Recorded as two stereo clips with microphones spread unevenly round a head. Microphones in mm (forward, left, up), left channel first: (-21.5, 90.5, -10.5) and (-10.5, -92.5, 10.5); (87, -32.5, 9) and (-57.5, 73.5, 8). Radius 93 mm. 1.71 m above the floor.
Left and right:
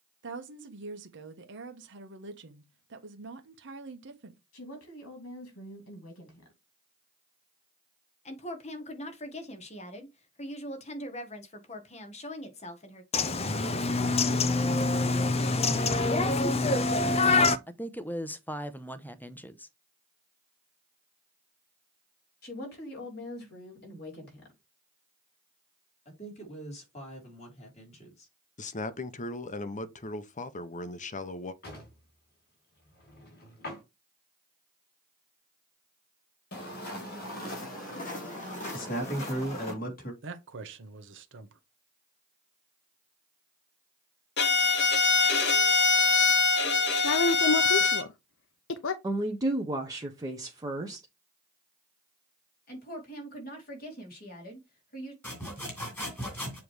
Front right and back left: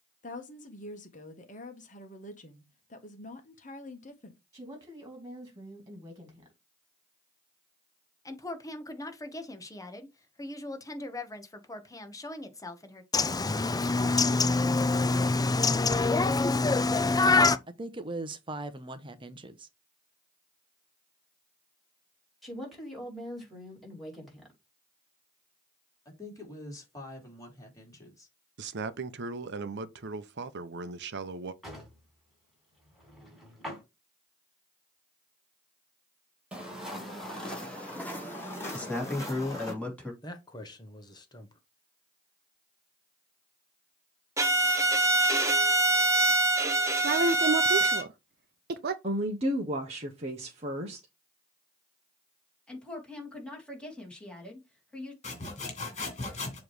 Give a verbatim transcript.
Thousands of years ago, the Arabs had a religion that was not entirely different. She went to the old man's room and wakened him. And poor Pam could not forget him, she added, her usual tender reverence for poor Pam showing itself in her... I think it was five and one half inches. She went to the old man's room and wakened him. I think it was five and one half inches. The snapping turtle and a mud turtle father were in the shallow water. The snapping turtle and a mud turtle. That question was a stumper. Why weren't they more punctual? It was. Only do wash your face first. And poor Pam could not forget him, she added, her usual...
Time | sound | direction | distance
0.2 | a woman speaking | 85° right | 1.2 m
4.5 | a woman speaking | 70° left | 2.5 m
8.2 | a woman speaking | 35° left | 1.2 m
13.1 | a bird | 35° left | 0.5 m
17.7 | a woman speaking | straight behind | 0.7 m
22.4 | a woman speaking | 55° left | 4.5 m
26.1 | a woman speaking | 35° left | 3 m
28.6 | a man speaking | 145° left | 0.7 m
31.6 | a drawer | 55° left | 3 m
36.5 | footsteps | 60° left | 3.5 m
38.7 | a man speaking | 45° left | 3 m
40.2 | a man speaking | 105° right | 1.1 m
44.4 | a violin | 75° left | 1.3 m
47.0 | a woman speaking | 115° left | 0.6 m
49.0 | a woman speaking | 155° right | 1.0 m
52.7 | a woman speaking | 50° left | 2.5 m
55.2 | sawing | 10° left | 2.5 m